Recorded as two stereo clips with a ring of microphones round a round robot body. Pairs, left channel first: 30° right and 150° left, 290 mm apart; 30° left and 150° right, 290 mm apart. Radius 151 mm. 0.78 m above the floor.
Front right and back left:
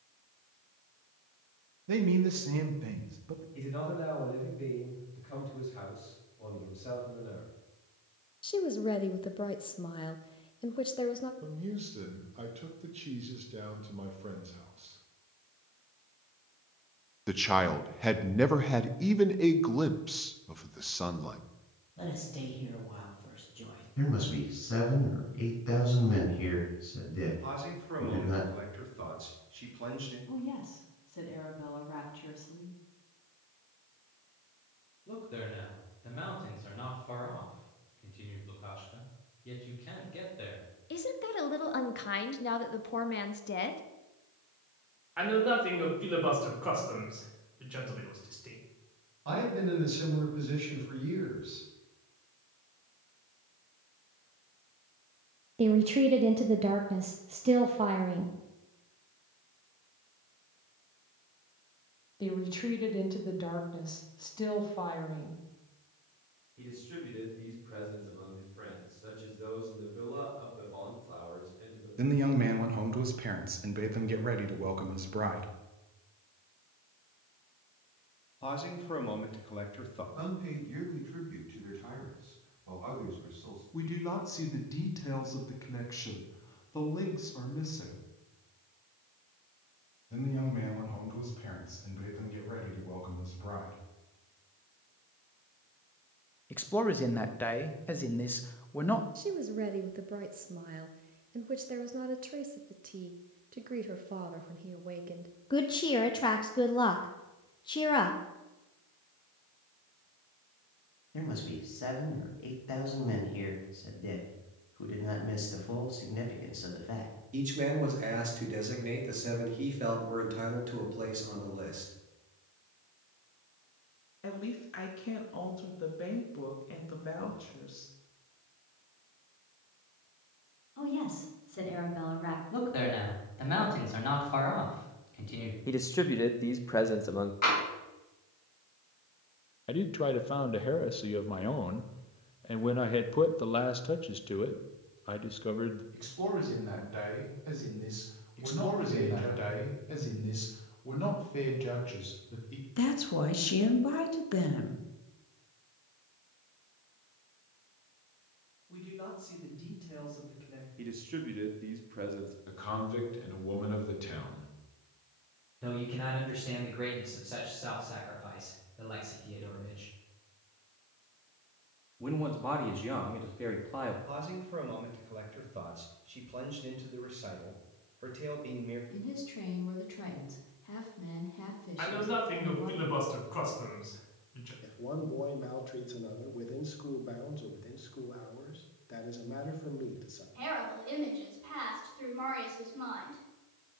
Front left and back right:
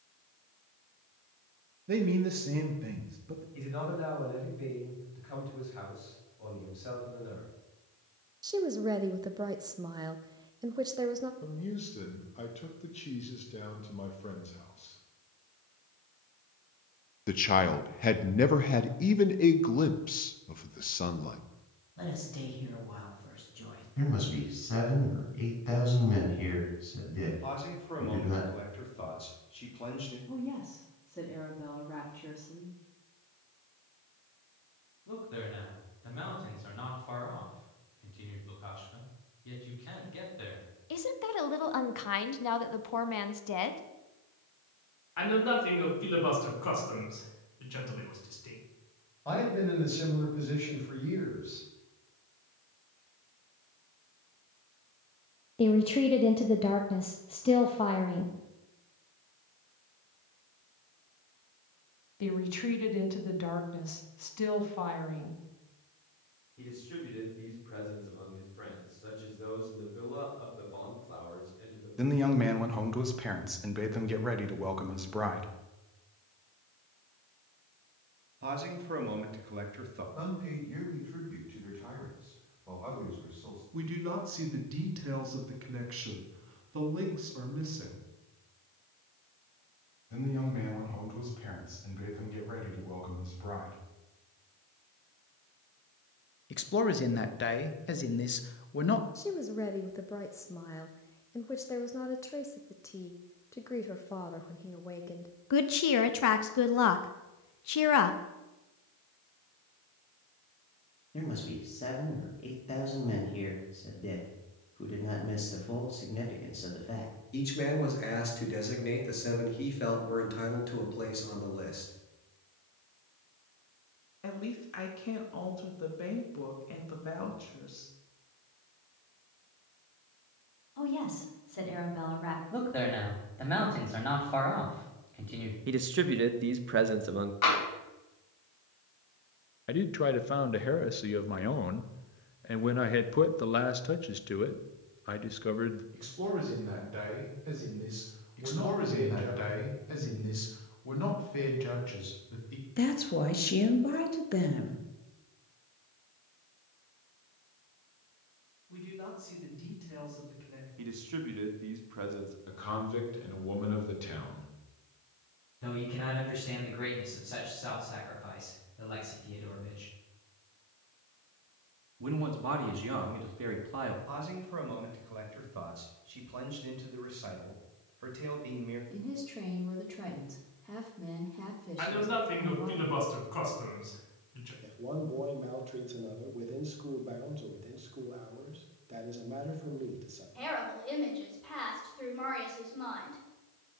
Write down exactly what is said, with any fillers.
They mean the same things, but He did not allow a living being to come to his house, only himself and the nurse. She was ready with a bright smile, in which there was not. from Houston, I took the cheeses down to my friend's house. The child had never had even a glimpse of the sunlight. Let us stay here a while first, Joyce. There must be seven or eight thousand men here, said Dick. Pausing for a We do moment to not. collect her thoughts, she plunged in. Oh, yes, said Arabella rapturously. Look there now, the mountains are not far off, continued Lukashka. Yet you can't get there. Isn't that a little unkind now that the poor man's dead? I know nothing of filibuster customs. The gentleman was distinct. I have been in a similar position for years. They retreated into the darkness, still firing. They retreated into the darkness, still firing. He distributed these presents among his friends, such as those in the villa of the Waldflowers, and to the. Then the young man went home to his parents and bade them get ready to welcome his bride. Pausing for a moment to collect her thoughts. Unpaid yearly tribute to their tyrants, while others are still. We do not see the details of the connection. The links are missing. Then the young man went home to his parents and bade them get ready to welcome his bride. Explorers in that day, as in this, were not. She was ready with a bright smile, in which there was not a trace of fatigue, to greet her father when he awakened. Good cheer attracts good luck. Cheer up. There must be seven or eight thousand men here, said Dick, who did not miss the full significance of the fact. Each man was asked to designate the seven he felt were entitled to a place on the list. At least I can't alter the bank book and the vouchers. Oh, yes, said Arabella rap. Look there now, the mountains are not far off, continued. He distributed these presents among. I did try to found a heresy of my own, and when I had put the last touches to it, I discovered. Explorers in that day, as in this, explorers in that day, as in this, were not fair judges, but. E- That's why she invited them. We do not see the details of the connection. He distributed these presents. A convict and a woman of the town. No, you cannot understand the greatness of such self-sacrifice, Alexei Fyodorovich. When one's body is young, it is very pliable. Pausing for a moment to collect her thoughts, she plunged into the recital, her tale being mere. In his train were the Tritons, half men, half fishes. I know nothing of one. Filibuster customs. If one boy maltreats another within school bounds or within school hours, that is a matter for me to settle. Terrible images passed through Marius's mind.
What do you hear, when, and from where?
1.9 s a man speaking: 150° left, 0.9 m
3.5 s a man speaking: 40° left, 4 m
8.4 s a woman speaking: 85° right, 0.6 m
11.4 s a man speaking: 90° left, 1.0 m
17.3 s a man speaking: 60° left, 0.5 m
22.0 s a man speaking: 40° left, 3 m
24.0 s a man speaking: 15° left, 4 m
27.4 s a man speaking: 100° left, 2.5 m
30.3 s a woman speaking: 55° right, 1.7 m
35.1 s a man speaking: 35° left, 2.5 m
40.9 s a woman speaking: 25° left, 0.9 m
45.2 s a man speaking: 65° left, 3 m
49.2 s a man speaking: 110° left, 3.5 m
55.6 s a woman speaking: 90° left, 0.7 m
62.2 s a woman speaking: 45° left, 1.4 m
66.6 s a man speaking: 90° left, 4 m
72.0 s a man speaking: 120° left, 1.1 m
78.4 s a man speaking: 100° right, 1.2 m
80.2 s a man speaking: 125° left, 3 m
83.7 s a man speaking: 110° right, 1.6 m
90.1 s a man speaking: 40° left, 5 m
96.5 s a man speaking: 50° left, 0.8 m
99.2 s a woman speaking: 105° left, 0.7 m
105.5 s a woman speaking: 45° left, 0.6 m
111.1 s a man speaking: 40° right, 1.5 m
117.3 s a man speaking: 85° left, 2 m
124.2 s a woman speaking: 10° left, 1.2 m
130.8 s a woman speaking: 20° left, 2 m
132.5 s a man speaking: 55° right, 2 m
135.7 s a man speaking: 105° right, 0.7 m
137.4 s tapping: 30° left, 4 m
139.7 s a man speaking: 25° left, 0.6 m
145.9 s a man speaking: 150° left, 2.5 m
148.4 s a man speaking: 40° left, 2.5 m
152.8 s a woman speaking: 20° right, 1.1 m
158.7 s a man speaking: 45° left, 4.5 m
160.8 s a man speaking: 150° right, 1.1 m
162.5 s a man speaking: straight ahead, 1.9 m
165.6 s a man speaking: 60° left, 2.5 m
172.0 s a man speaking: 115° right, 1.0 m
174.1 s a man speaking: 145° right, 1.4 m
178.9 s a woman speaking: 55° right, 1.5 m
181.8 s a man speaking: 5° left, 3 m
184.6 s a man speaking: 80° right, 1.5 m
190.3 s a woman speaking: 120° left, 3.5 m